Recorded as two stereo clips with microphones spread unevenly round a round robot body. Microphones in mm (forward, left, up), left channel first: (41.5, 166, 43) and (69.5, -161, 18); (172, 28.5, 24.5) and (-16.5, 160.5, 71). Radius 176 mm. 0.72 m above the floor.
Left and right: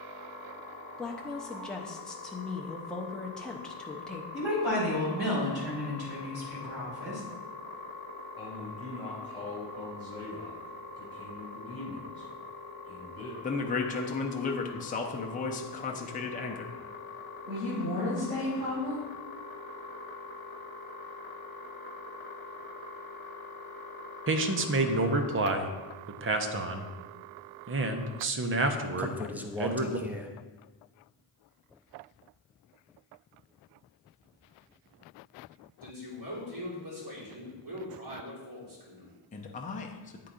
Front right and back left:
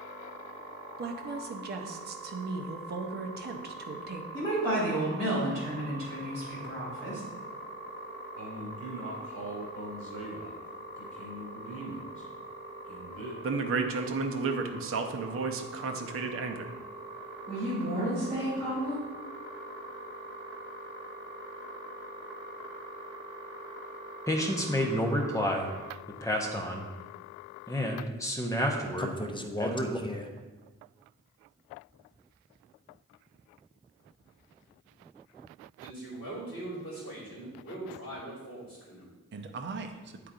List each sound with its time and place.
1.0 s a woman speaking: 175° right, 0.6 m
4.3 s a woman speaking: 145° right, 3.5 m
8.4 s a man speaking: 175° left, 3 m
13.4 s a man speaking: 160° left, 0.6 m
17.5 s a woman speaking: 150° right, 3.5 m
24.3 s a man speaking: 90° right, 0.6 m
29.0 s a man speaking: 10° right, 0.7 m
35.8 s a man speaking: 100° right, 2.5 m
39.3 s a man speaking: 150° left, 0.6 m